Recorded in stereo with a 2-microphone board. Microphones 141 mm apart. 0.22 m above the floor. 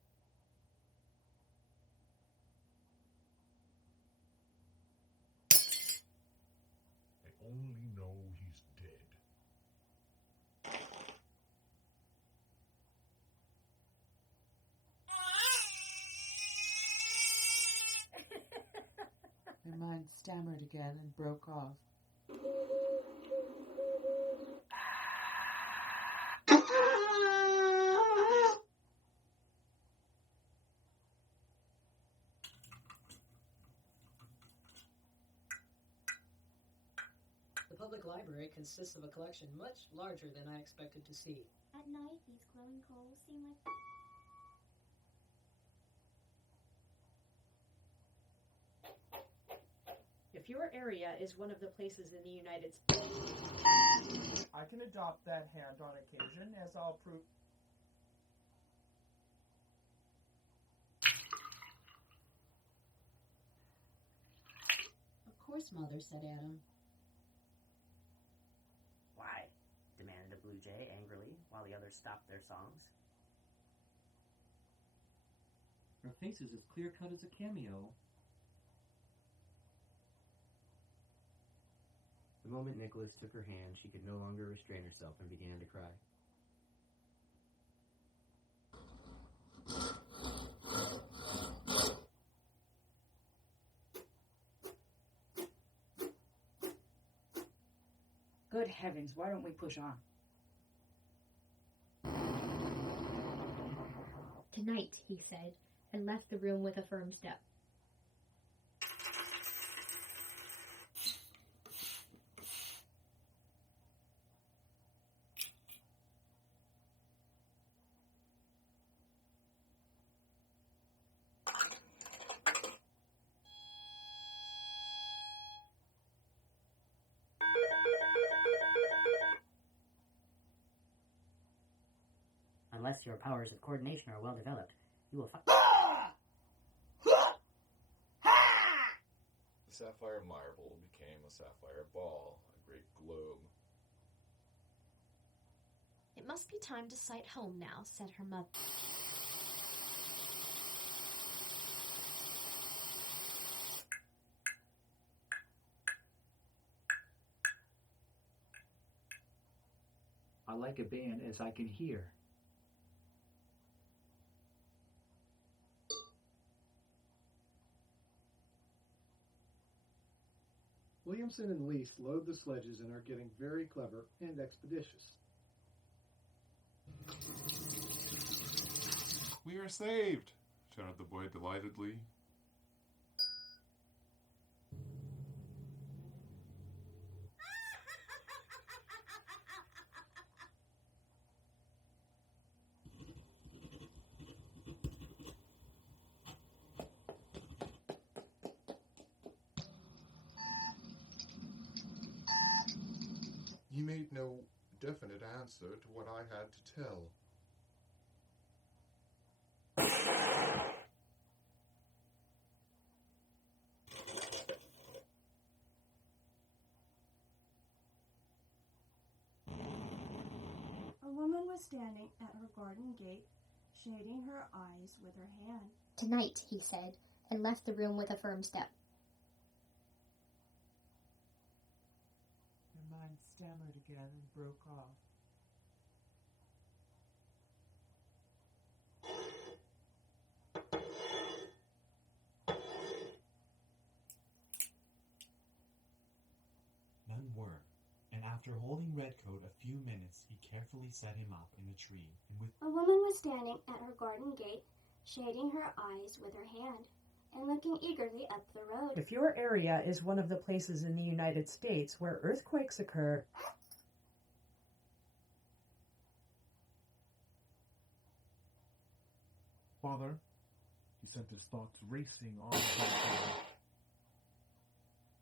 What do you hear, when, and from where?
5.5 s breaking glass: 65° right (ahead or behind), 0.7 m
7.2 s a man speaking: 5° right (ahead or behind), 4 m
10.6 s crushing: 55° right (ahead or behind), 0.8 m
15.1 s a baby crying: 55° right (ahead or behind), 2 m
18.1 s a giggle: 15° left (ahead or behind), 1.0 m
19.6 s a woman speaking: 30° left (ahead or behind), 1.2 m
22.3 s a bird: 45° right (ahead or behind), 1.3 m
24.7 s breathing: 10° left (ahead or behind), 0.7 m
26.5 s a scream: 5° right (ahead or behind), 3.5 m
32.4 s a rattle: 20° left (ahead or behind), 3.5 m
35.5 s tapping: 10° left (ahead or behind), 3 m
37.7 s a man speaking: 5° left (ahead or behind), 2.5 m
41.7 s a woman speaking: 5° left (ahead or behind), 4 m
43.6 s a piano: 5° right (ahead or behind), 1.8 m
48.8 s a whoosh: 10° right (ahead or behind), 1.5 m
50.3 s a woman speaking: 5° right (ahead or behind), 2.5 m
52.9 s an alarm: 40° left (ahead or behind), 1.5 m
54.5 s a woman speaking: 25° right (ahead or behind), 1.5 m
56.2 s a piano: 20° right (ahead or behind), 0.7 m
61.0 s a splash: 10° right (ahead or behind), 0.7 m
65.3 s a woman speaking: 25° left (ahead or behind), 4 m
69.2 s a man speaking: 20° left (ahead or behind), 1.5 m
76.0 s a man speaking: 5° right (ahead or behind), 4 m
82.4 s a man speaking: 15° left (ahead or behind), 2.5 m
88.7 s sawing: 35° left (ahead or behind), 0.5 m
93.9 s a whoosh: 30° right (ahead or behind), 2.5 m
98.5 s a woman speaking: 10° left (ahead or behind), 3.5 m
102.0 s an explosion: 30° left (ahead or behind), 1.4 m
104.5 s a woman speaking: 10° right (ahead or behind), 3 m
108.8 s a dropped coin: 20° left (ahead or behind), 2.5 m
111.0 s a splash: 45° right (ahead or behind), 0.8 m
115.4 s keys jangling: 50° right (ahead or behind), 1.1 m
121.5 s a dropped coin: 35° left (ahead or behind), 0.7 m
123.5 s a violin: 40° left (ahead or behind), 1.4 m
127.4 s a phone ringing: 50° left (ahead or behind), 1.3 m
132.7 s a man speaking: 15° left (ahead or behind), 1.5 m
135.5 s a scream: 25° right (ahead or behind), 1.7 m
139.7 s a man speaking: centre (ahead or behind), 3.5 m
146.2 s a woman speaking: 5° right (ahead or behind), 1.0 m
148.5 s a hiss: 35° left (ahead or behind), 1.6 m
153.9 s tapping: 15° left (ahead or behind), 1.5 m
160.5 s a man speaking: 10° right (ahead or behind), 2.5 m
165.9 s a cowbell: 30° right (ahead or behind), 0.8 m
171.1 s a man speaking: 10° left (ahead or behind), 3 m
176.9 s a running tap: 30° left (ahead or behind), 2.5 m
179.4 s a man speaking: centre (ahead or behind), 1.3 m
183.2 s a bell: 10° right (ahead or behind), 2.5 m
184.7 s footsteps: 35° right (ahead or behind), 0.7 m; by 187.3 s 45° right (ahead or behind), 2 m
187.4 s laughter: centre (ahead or behind), 4 m
192.8 s writing: 45° left (ahead or behind), 1.5 m
196.8 s running footsteps: 15° left (ahead or behind), 1.5 m; by 199.4 s 45° right (ahead or behind), 1.3 m
199.6 s an alarm: 35° right (ahead or behind), 3 m
203.7 s a man speaking: 5° left (ahead or behind), 2.5 m
209.8 s an explosion: 15° right (ahead or behind), 1.5 m
213.9 s cutlery clinking: 50° left (ahead or behind), 1.1 m
219.5 s an explosion: 50° left (ahead or behind), 0.6 m
221.0 s a woman speaking: 25° right (ahead or behind), 2.5 m
226.0 s a woman speaking: 30° left (ahead or behind), 1.0 m
232.7 s a woman speaking: 20° right (ahead or behind), 2.5 m
239.0 s dishes clattering: 30° left (ahead or behind), 3.5 m
244.1 s a crack: 10° right (ahead or behind), 2 m
247.1 s a man speaking: 45° right (ahead or behind), 2.0 m
252.6 s a woman speaking: 30° left (ahead or behind), 1.8 m
258.9 s a woman speaking: 25° right (ahead or behind), 1.0 m
263.3 s a zipper: 25° left (ahead or behind), 1.2 m
269.8 s a man speaking: 10° left (ahead or behind), 1.1 m
272.5 s an explosion: 40° right (ahead or behind), 1.3 m